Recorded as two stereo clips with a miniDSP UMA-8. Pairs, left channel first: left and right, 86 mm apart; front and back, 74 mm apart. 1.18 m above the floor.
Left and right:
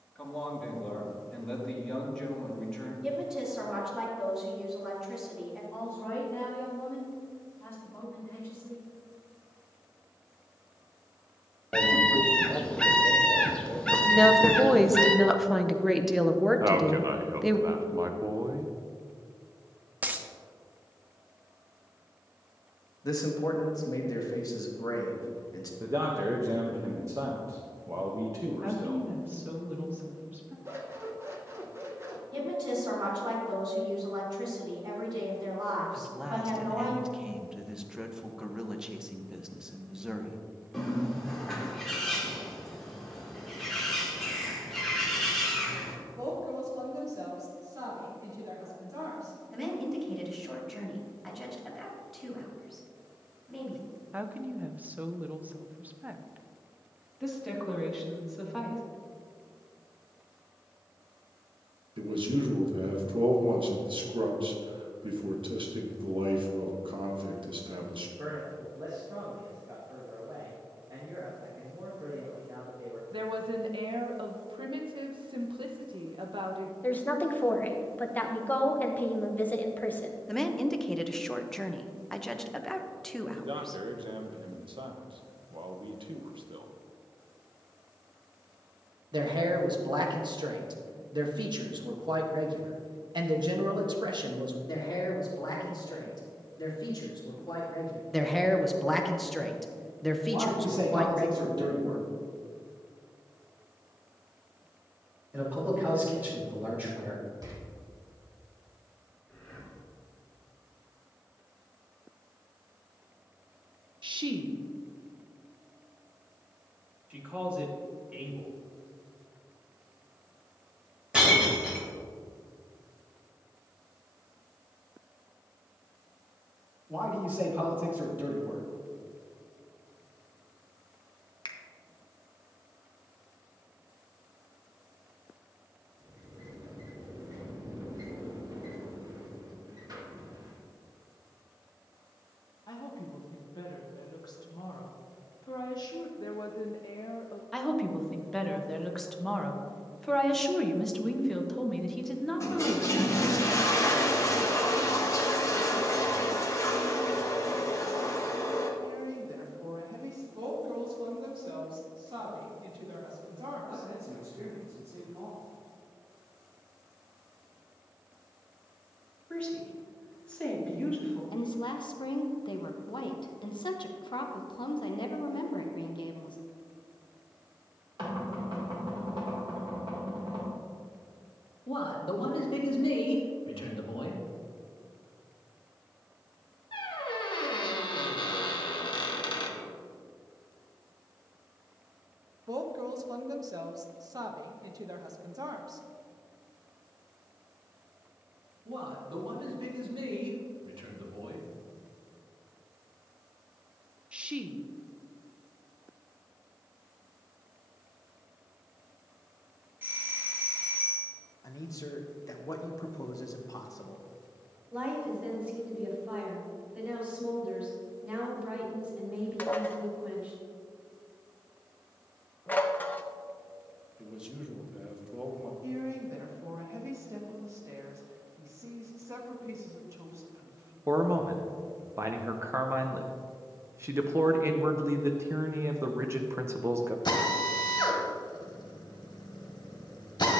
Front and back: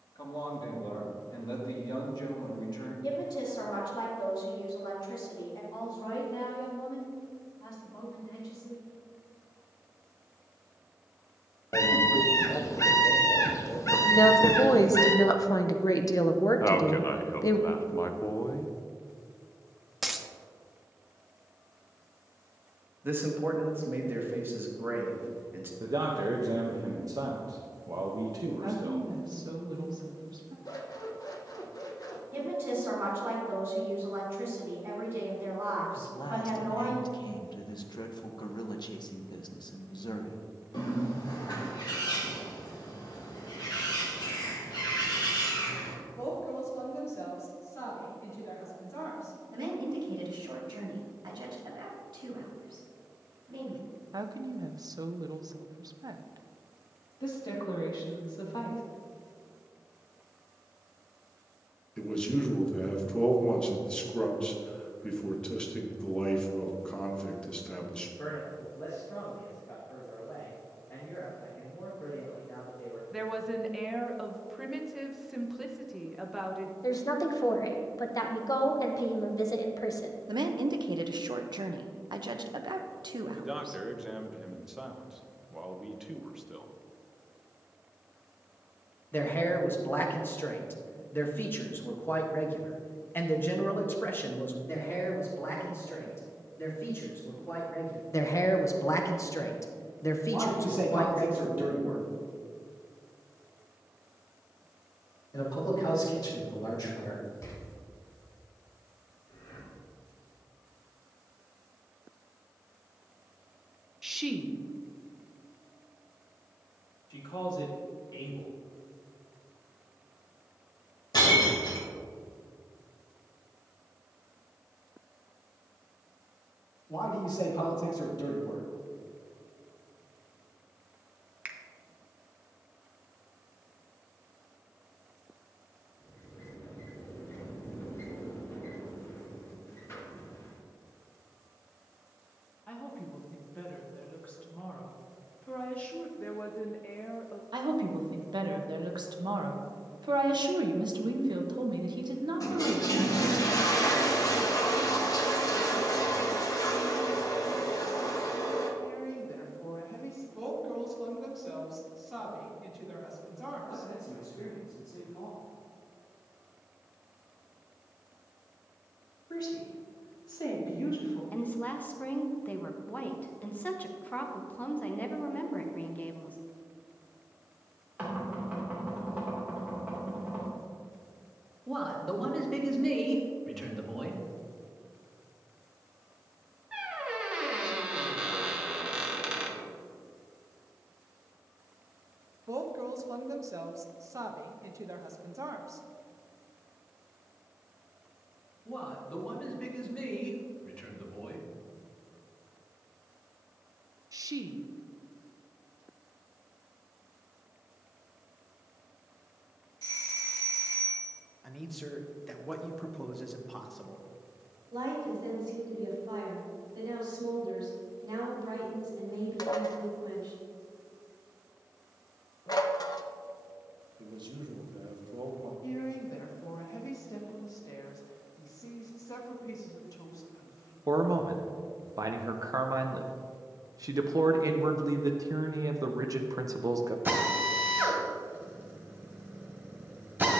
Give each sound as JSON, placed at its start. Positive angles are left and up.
{"t": 0.1, "sound": "a man speaking", "azimuth_deg": 10, "distance_m": 2.0}
{"t": 3.0, "sound": "a woman speaking", "azimuth_deg": -5, "distance_m": 2.5}
{"t": 5.7, "sound": "a woman speaking", "azimuth_deg": 15, "distance_m": 2.5}
{"t": 11.7, "sound": "a scream", "azimuth_deg": 15, "distance_m": 0.5}
{"t": 14.2, "sound": "a woman speaking", "azimuth_deg": -5, "distance_m": 0.6}
{"t": 16.6, "sound": "a man speaking", "azimuth_deg": -45, "distance_m": 0.7}
{"t": 20.0, "sound": "a dropped coin", "azimuth_deg": -95, "distance_m": 0.6}
{"t": 23.0, "sound": "a man speaking", "azimuth_deg": 125, "distance_m": 1.3}
{"t": 25.8, "sound": "a man speaking", "azimuth_deg": -140, "distance_m": 0.7}
{"t": 28.6, "sound": "a woman speaking", "azimuth_deg": -155, "distance_m": 1.8}
{"t": 30.6, "sound": "scissors", "azimuth_deg": -30, "distance_m": 1.0}
{"t": 32.3, "sound": "a woman speaking", "azimuth_deg": -120, "distance_m": 3.5}
{"t": 35.9, "sound": "a man speaking", "azimuth_deg": -10, "distance_m": 0.9}
{"t": 40.7, "sound": "a bird", "azimuth_deg": 5, "distance_m": 1.9}
{"t": 46.2, "sound": "a woman speaking", "azimuth_deg": -45, "distance_m": 3.5}
{"t": 49.5, "sound": "a woman speaking", "azimuth_deg": 180, "distance_m": 2.0}
{"t": 54.1, "sound": "a woman speaking", "azimuth_deg": -160, "distance_m": 0.6}
{"t": 57.2, "sound": "a woman speaking", "azimuth_deg": -5, "distance_m": 2.0}
{"t": 62.0, "sound": "a man speaking", "azimuth_deg": -75, "distance_m": 1.0}
{"t": 68.2, "sound": "a man speaking", "azimuth_deg": -55, "distance_m": 1.7}
{"t": 73.1, "sound": "a woman speaking", "azimuth_deg": -95, "distance_m": 1.0}
{"t": 76.8, "sound": "a woman speaking", "azimuth_deg": 25, "distance_m": 0.9}
{"t": 80.3, "sound": "a woman speaking", "azimuth_deg": 175, "distance_m": 0.7}
{"t": 83.3, "sound": "a man speaking", "azimuth_deg": -95, "distance_m": 0.9}
{"t": 89.1, "sound": "a man speaking", "azimuth_deg": -60, "distance_m": 1.1}
{"t": 94.7, "sound": "a man speaking", "azimuth_deg": 55, "distance_m": 2.5}
{"t": 98.1, "sound": "a man speaking", "azimuth_deg": 0, "distance_m": 0.7}
{"t": 100.3, "sound": "a man speaking", "azimuth_deg": -115, "distance_m": 3.5}
{"t": 105.3, "sound": "a man speaking", "azimuth_deg": -20, "distance_m": 3.5}
{"t": 107.4, "sound": "a door slam", "azimuth_deg": -45, "distance_m": 2.0}
{"t": 109.3, "sound": "breathing", "azimuth_deg": 5, "distance_m": 3.5}
{"t": 114.0, "sound": "a woman speaking", "azimuth_deg": -95, "distance_m": 0.8}
{"t": 117.1, "sound": "a man speaking", "azimuth_deg": -15, "distance_m": 1.7}
{"t": 121.1, "sound": "breaking glass", "azimuth_deg": -10, "distance_m": 3.0}
{"t": 126.9, "sound": "a man speaking", "azimuth_deg": -20, "distance_m": 2.5}
{"t": 131.4, "sound": "a finger snap", "azimuth_deg": 115, "distance_m": 0.7}
{"t": 136.0, "sound": "a sliding door", "azimuth_deg": -50, "distance_m": 1.5}
{"t": 142.7, "sound": "a woman speaking", "azimuth_deg": 70, "distance_m": 0.9}
{"t": 146.2, "sound": "a woman speaking", "azimuth_deg": 60, "distance_m": 0.6}
{"t": 147.5, "sound": "a woman speaking", "azimuth_deg": 175, "distance_m": 1.0}
{"t": 152.4, "sound": "a toilet flushing", "azimuth_deg": 35, "distance_m": 1.1}
{"t": 158.8, "sound": "a woman speaking", "azimuth_deg": -50, "distance_m": 2.0}
{"t": 160.3, "sound": "a woman speaking", "azimuth_deg": -90, "distance_m": 2.5}
{"t": 163.7, "sound": "a man speaking", "azimuth_deg": -40, "distance_m": 3.0}
{"t": 169.3, "sound": "a woman speaking", "azimuth_deg": 15, "distance_m": 2.5}
{"t": 171.3, "sound": "a woman speaking", "azimuth_deg": 70, "distance_m": 0.9}
{"t": 178.0, "sound": "knocking", "azimuth_deg": -110, "distance_m": 2.5}
{"t": 181.7, "sound": "a man speaking", "azimuth_deg": 90, "distance_m": 1.9}
{"t": 186.7, "sound": "a squeak", "azimuth_deg": 105, "distance_m": 1.0}
{"t": 192.5, "sound": "a woman speaking", "azimuth_deg": -135, "distance_m": 0.7}
{"t": 198.7, "sound": "a man speaking", "azimuth_deg": -75, "distance_m": 1.8}
{"t": 204.1, "sound": "a woman speaking", "azimuth_deg": -165, "distance_m": 0.6}
{"t": 209.8, "sound": "a doorbell", "azimuth_deg": -25, "distance_m": 1.9}
{"t": 211.4, "sound": "a man speaking", "azimuth_deg": 90, "distance_m": 0.7}
{"t": 214.7, "sound": "a woman speaking", "azimuth_deg": -160, "distance_m": 2.5}
{"t": 219.4, "sound": "dishes clattering", "azimuth_deg": 20, "distance_m": 0.6}
{"t": 224.0, "sound": "a man speaking", "azimuth_deg": -170, "distance_m": 1.3}
{"t": 225.6, "sound": "a woman speaking", "azimuth_deg": -35, "distance_m": 1.6}
{"t": 230.9, "sound": "a man speaking", "azimuth_deg": -145, "distance_m": 0.6}
{"t": 237.1, "sound": "a drill", "azimuth_deg": 120, "distance_m": 1.8}